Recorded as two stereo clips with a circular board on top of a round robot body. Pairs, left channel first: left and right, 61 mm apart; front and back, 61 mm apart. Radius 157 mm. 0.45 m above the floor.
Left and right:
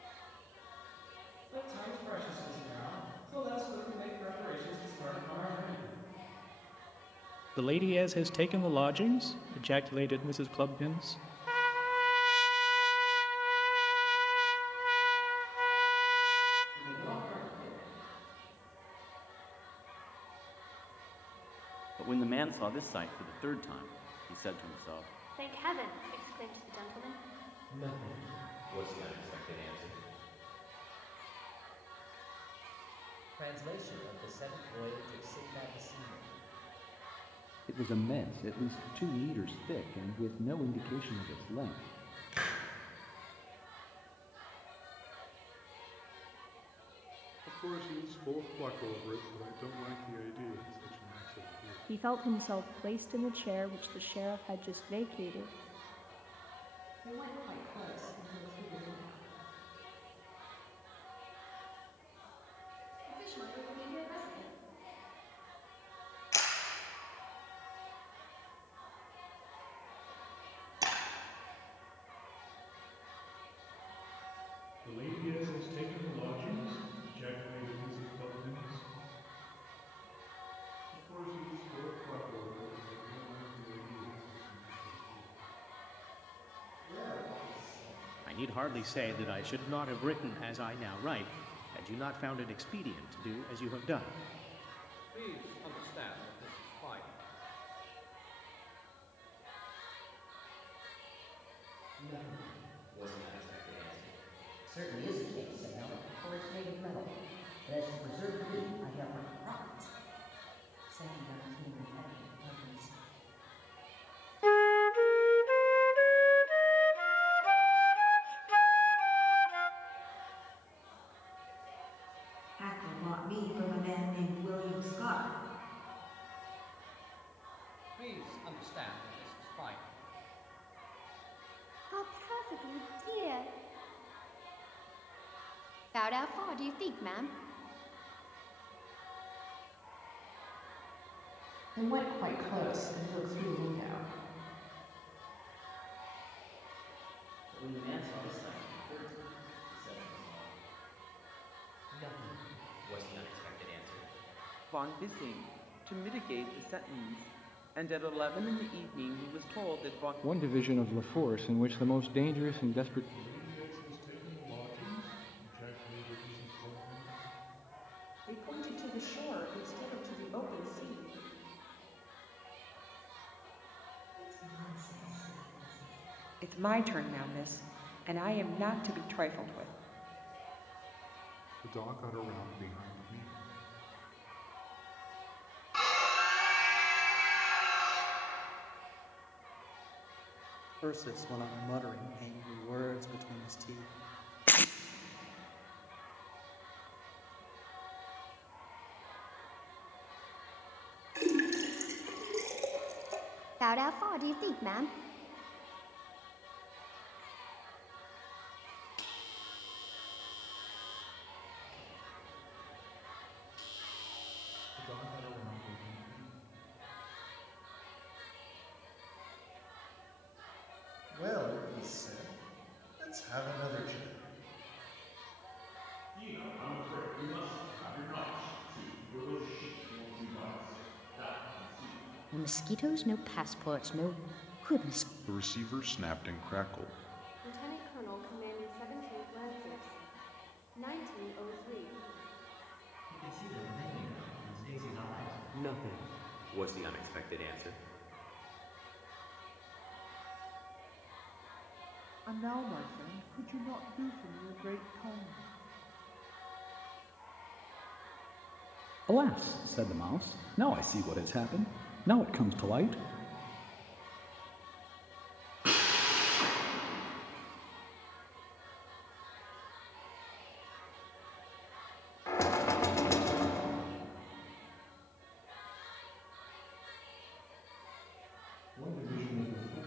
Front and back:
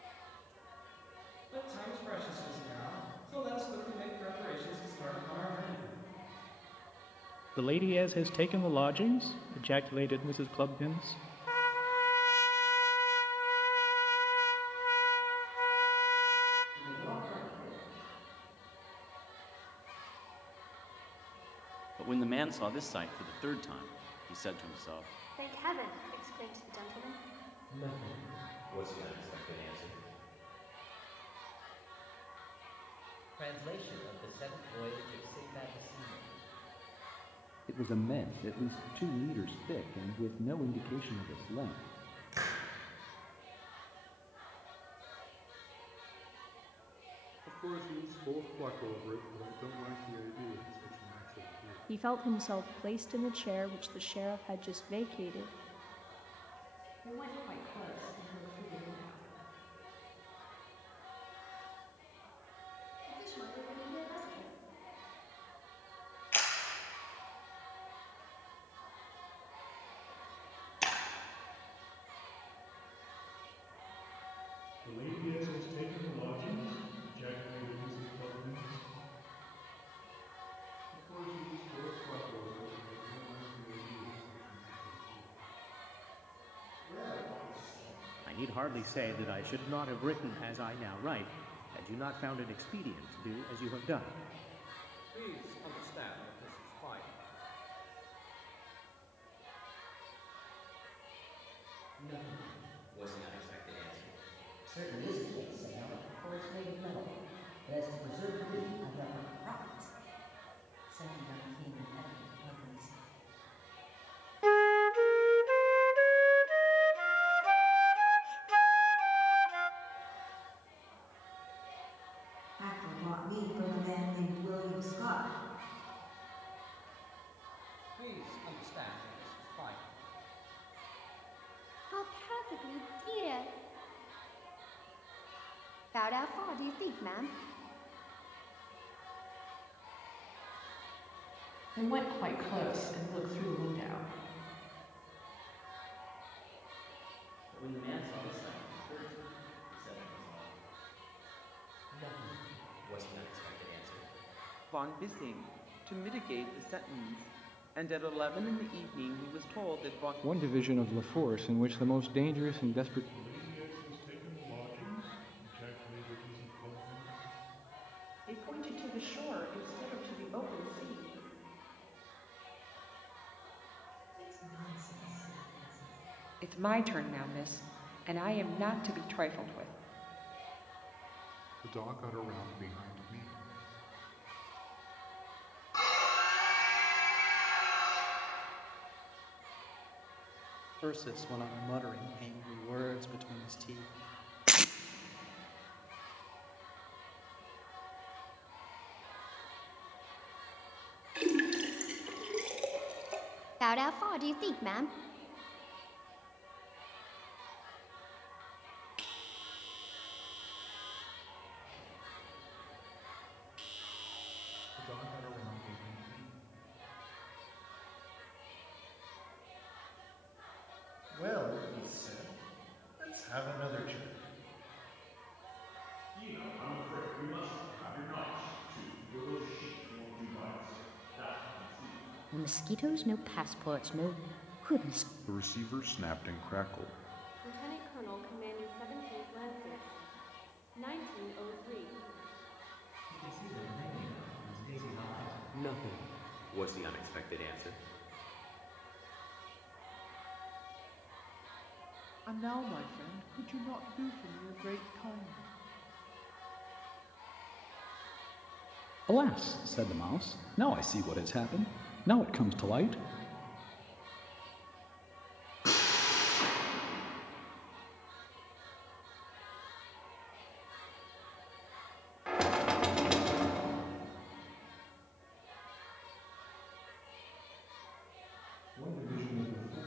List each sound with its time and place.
1.5 s a man speaking: 90° right, 9.5 m
7.6 s a man speaking: straight ahead, 0.8 m
11.5 s a trumpet: 10° right, 0.8 m
16.8 s a man speaking: 140° right, 9.5 m
22.0 s a man speaking: 85° left, 1.0 m
25.4 s a woman speaking: 145° right, 1.9 m
27.7 s a man speaking: 20° right, 3.5 m
33.4 s a man speaking: 65° right, 3 m
37.7 s a man speaking: 40° left, 1.0 m
42.3 s a hiss: 165° right, 2.5 m
47.5 s a man speaking: 170° left, 1.6 m
51.9 s a woman speaking: 115° right, 0.8 m
57.0 s a woman speaking: 60° right, 4 m
63.1 s a woman speaking: 30° right, 6.5 m
66.3 s a camera shutter: 55° left, 4 m
70.8 s breaking glass: 85° right, 3 m
74.8 s a man speaking: 30° right, 9.5 m
80.9 s a man speaking: 60° right, 7 m
86.8 s a man speaking: 115° right, 8.5 m
88.3 s a man speaking: 175° right, 1.0 m
95.1 s a man speaking: 35° left, 3 m
102.0 s a man speaking: 95° right, 8.5 m
104.7 s a man speaking: 165° right, 3.5 m
109.3 s a woman speaking: 105° right, 4.5 m
114.4 s a flute: 120° left, 0.7 m
122.6 s a woman speaking: 155° right, 6 m
128.0 s a man speaking: 165° right, 3 m
131.9 s a woman speaking: 60° right, 1.8 m
135.9 s a woman speaking: 15° left, 1.6 m
141.8 s a woman speaking: 75° right, 4 m
147.5 s a man speaking: 60° right, 9.5 m
151.9 s a man speaking: 155° right, 3.5 m
154.7 s a woman speaking: 130° right, 1.3 m
160.2 s a man speaking: 125° left, 0.7 m
163.1 s a man speaking: 115° left, 4 m
168.3 s a woman speaking: 110° left, 4 m
174.2 s a woman speaking: 100° right, 10 m
176.4 s a woman speaking: 125° right, 1.5 m
181.6 s a man speaking: 100° left, 1.8 m
185.7 s a scream: 5° left, 6.5 m
190.8 s a man speaking: 70° left, 1.6 m
194.5 s tape being pulled: 110° left, 0.8 m
201.2 s a splash: 115° right, 1.9 m
203.6 s a woman speaking: 85° right, 1.0 m
209.0 s a bell: 105° left, 2.5 m
214.8 s a man speaking: 90° right, 3 m
221.1 s a man speaking: 120° right, 3 m
226.2 s a man speaking: 125° right, 6.5 m
232.3 s a woman speaking: 150° left, 1.0 m
235.3 s a man speaking: 15° left, 1.1 m
237.4 s a woman speaking: 55° left, 2 m
243.1 s a man speaking: 15° right, 9.5 m
245.5 s a man speaking: 45° right, 1.6 m
252.3 s a woman speaking: 105° right, 1.1 m
259.1 s a man speaking: 60° right, 0.9 m
265.6 s a drill: 30° right, 5.5 m
272.3 s knocking: 105° left, 1.9 m
278.8 s a man speaking: 135° right, 6.5 m